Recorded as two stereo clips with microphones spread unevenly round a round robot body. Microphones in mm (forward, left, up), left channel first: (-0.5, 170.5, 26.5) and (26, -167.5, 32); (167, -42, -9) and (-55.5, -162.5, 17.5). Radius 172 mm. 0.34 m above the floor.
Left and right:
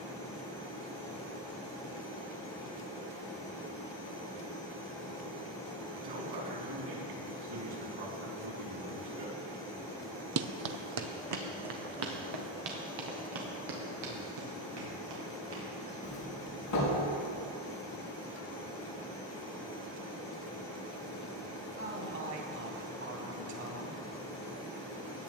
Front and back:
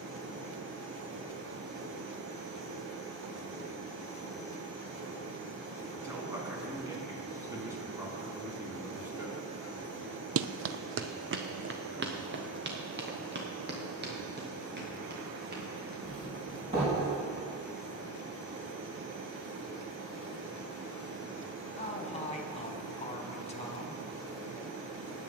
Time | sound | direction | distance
5.9 | a man speaking | 75° right | 4 m
10.4 | running footsteps | 130° right | 0.6 m
16.0 | a doorbell | 135° left | 5.5 m
21.8 | a man speaking | 35° right | 2.5 m